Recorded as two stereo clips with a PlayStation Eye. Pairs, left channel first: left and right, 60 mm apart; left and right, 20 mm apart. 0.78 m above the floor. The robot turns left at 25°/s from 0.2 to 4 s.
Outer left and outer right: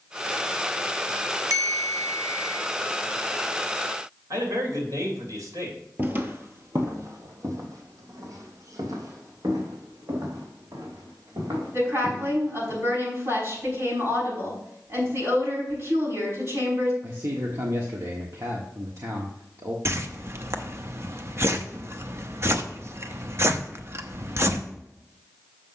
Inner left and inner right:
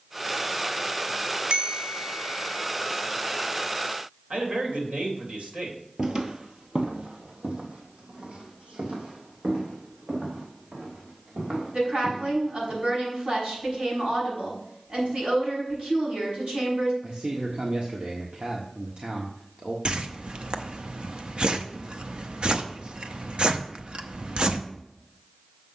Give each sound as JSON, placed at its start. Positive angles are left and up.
{"t": 1.5, "sound": "a bell", "side_deg": -70, "distance_m": 1.1}
{"t": 4.3, "sound": "a man speaking", "side_deg": -75, "distance_m": 3.0}
{"t": 6.0, "sound": "footsteps", "side_deg": -30, "distance_m": 1.0}
{"t": 11.7, "sound": "a woman speaking", "side_deg": -45, "distance_m": 6.0}
{"t": 17.0, "sound": "a man speaking", "side_deg": -60, "distance_m": 1.4}
{"t": 19.9, "sound": "a whoosh", "side_deg": -45, "distance_m": 0.7}